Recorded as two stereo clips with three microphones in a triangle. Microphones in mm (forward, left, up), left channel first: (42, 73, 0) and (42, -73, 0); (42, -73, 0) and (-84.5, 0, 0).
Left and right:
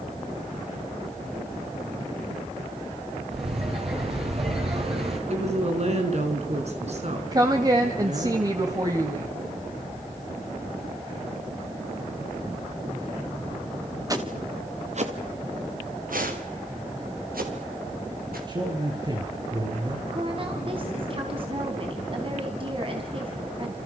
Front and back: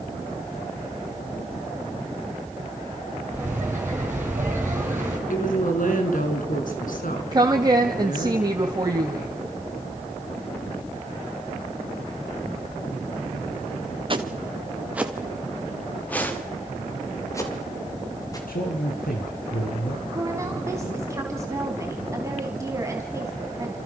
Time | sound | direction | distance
3.3 | laughter | 135° right | 5 m
5.3 | a woman speaking | 50° right | 5.5 m
7.3 | a woman speaking | 150° right | 2 m
14.1 | footsteps | 155° right | 2.5 m
18.5 | a man speaking | 30° right | 7 m
20.1 | a woman speaking | 140° right | 4 m